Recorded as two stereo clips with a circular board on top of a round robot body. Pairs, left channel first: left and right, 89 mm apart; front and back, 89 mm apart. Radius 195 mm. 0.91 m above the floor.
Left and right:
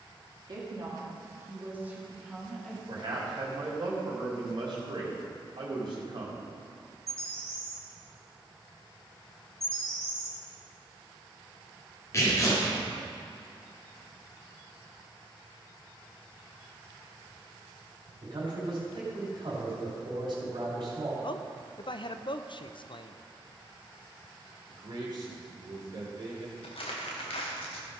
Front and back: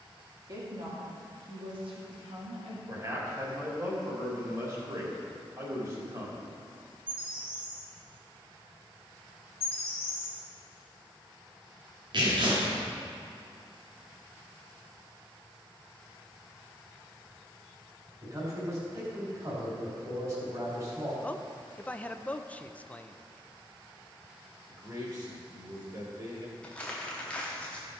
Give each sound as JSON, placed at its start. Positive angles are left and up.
{"t": 0.5, "sound": "a woman speaking", "azimuth_deg": -130, "distance_m": 3.0}
{"t": 2.9, "sound": "a man speaking", "azimuth_deg": -125, "distance_m": 3.5}
{"t": 7.1, "sound": "a bird", "azimuth_deg": -145, "distance_m": 2.5}
{"t": 9.6, "sound": "a bird", "azimuth_deg": 0, "distance_m": 1.2}
{"t": 12.1, "sound": "tearing paper", "azimuth_deg": 145, "distance_m": 3.0}
{"t": 18.2, "sound": "a man speaking", "azimuth_deg": -125, "distance_m": 3.5}
{"t": 21.2, "sound": "a man speaking", "azimuth_deg": 75, "distance_m": 0.7}
{"t": 24.7, "sound": "a man speaking", "azimuth_deg": -120, "distance_m": 3.5}
{"t": 26.6, "sound": "crumpling", "azimuth_deg": 80, "distance_m": 0.8}